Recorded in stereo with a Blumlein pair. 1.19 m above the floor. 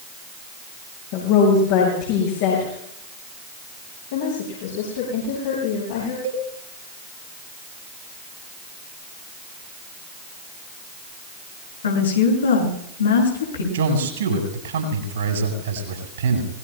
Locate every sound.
1.1 s a woman speaking: 45° left, 7 m
4.1 s a woman speaking: 55° left, 9.5 m
6.2 s a cowbell: 65° right, 7 m
11.8 s a woman speaking: 65° left, 6.5 m
13.7 s a man speaking: 60° right, 7 m